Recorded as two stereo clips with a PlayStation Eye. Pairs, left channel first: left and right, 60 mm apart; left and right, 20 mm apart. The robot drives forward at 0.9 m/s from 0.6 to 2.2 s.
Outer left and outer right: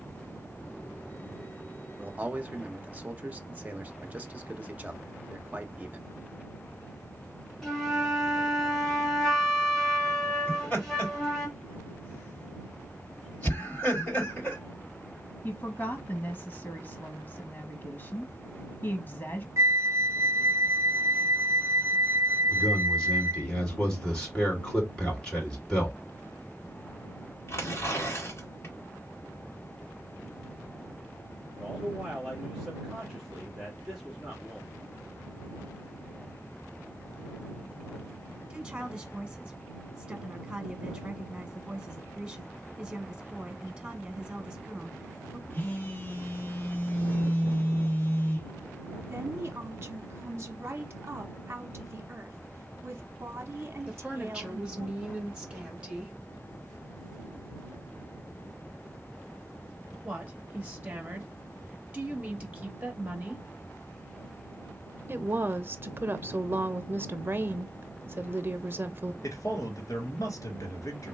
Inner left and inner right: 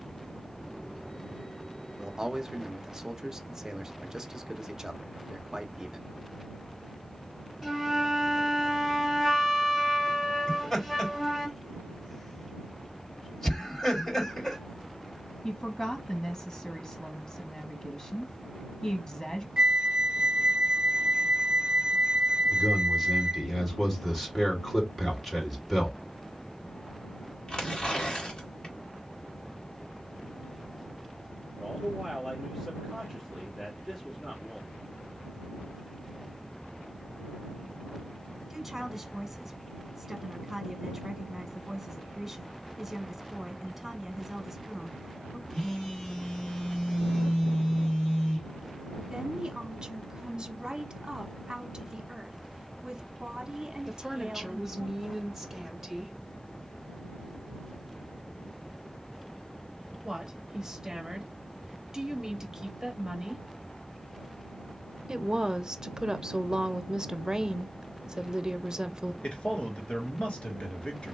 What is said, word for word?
You will always remember that soldiers and sailors are just as good as each other. They're quite even. He forgot the necessary slowness of navigation. He exaggerated. The gun was empty, as was the spare clip pouch at his belt. All the while, I knew subconsciously that this was not Wolf. Two childish voices. Stepan Arkadyevich recognized the voices of Grisha, his youngest boy, and Tanya, his eldest girl. Then the archer comes right up out of the earth, with body and the tail. The furniture was mean and scanty. What? He stammered. Do you mean to keep that money? It was, to put up so long with Mister Vrain, said Lydia resentfully. It followed that there must have been a victory.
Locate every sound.
1.9 s a man speaking: 35° right (ahead or behind), 0.7 m; by 6.1 s 30° right (ahead or behind), 0.8 m
7.6 s a flute: 5° left (ahead or behind), 2.5 m
10.5 s laughter: 20° left (ahead or behind), 3.5 m
15.4 s a woman speaking: 35° left (ahead or behind), 1.0 m
19.6 s a flute: 50° right (ahead or behind), 0.5 m
22.5 s a man speaking: 10° left (ahead or behind), 3 m
27.5 s tearing paper: 45° left (ahead or behind), 1.8 m
31.6 s a man speaking: 5° right (ahead or behind), 1.9 m
38.5 s a woman speaking: 20° right (ahead or behind), 0.9 m
45.5 s a phone buzzing: 30° left (ahead or behind), 3 m
49.1 s a woman speaking: 45° right (ahead or behind), 1.0 m
53.9 s a woman speaking: 15° right (ahead or behind), 1.7 m
60.0 s a woman speaking: 25° right (ahead or behind), 1.3 m
65.1 s a woman speaking: 35° right (ahead or behind), 0.6 m
69.2 s a man speaking: 70° left (ahead or behind), 2 m